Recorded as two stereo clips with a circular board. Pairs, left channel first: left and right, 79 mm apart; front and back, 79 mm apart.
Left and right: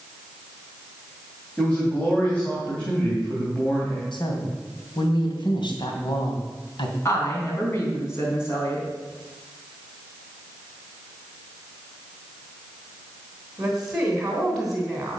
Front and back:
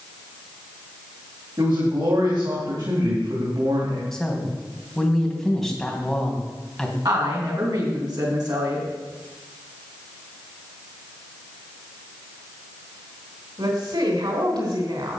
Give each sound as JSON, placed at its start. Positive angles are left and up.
{"t": 1.6, "sound": "a man speaking", "azimuth_deg": 160, "distance_m": 3.0}
{"t": 4.1, "sound": "a woman speaking", "azimuth_deg": 85, "distance_m": 2.5}
{"t": 7.0, "sound": "a woman speaking", "azimuth_deg": 145, "distance_m": 4.0}
{"t": 13.6, "sound": "a woman speaking", "azimuth_deg": -170, "distance_m": 3.0}